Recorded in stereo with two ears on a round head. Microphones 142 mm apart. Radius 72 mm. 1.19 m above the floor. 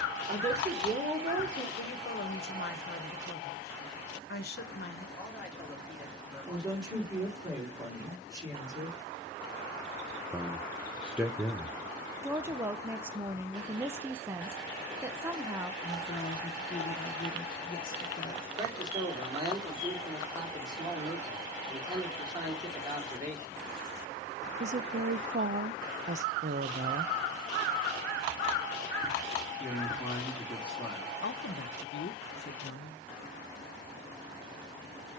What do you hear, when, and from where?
0.3 s a woman speaking: 20° right (ahead or behind), 3.5 m
1.8 s a woman speaking: 65° left (ahead or behind), 1.1 m
5.2 s a man speaking: 10° right (ahead or behind), 2.5 m
6.5 s a woman speaking: 25° right (ahead or behind), 3 m
10.3 s a man speaking: 5° right (ahead or behind), 0.7 m
12.2 s a woman speaking: 15° right (ahead or behind), 0.5 m
15.8 s a woman speaking: 30° left (ahead or behind), 1.2 m
18.6 s a man speaking: 25° right (ahead or behind), 3 m
24.6 s a woman speaking: 45° right (ahead or behind), 0.5 m
29.6 s a man speaking: 5° right (ahead or behind), 3 m
31.2 s a woman speaking: 80° left, 0.8 m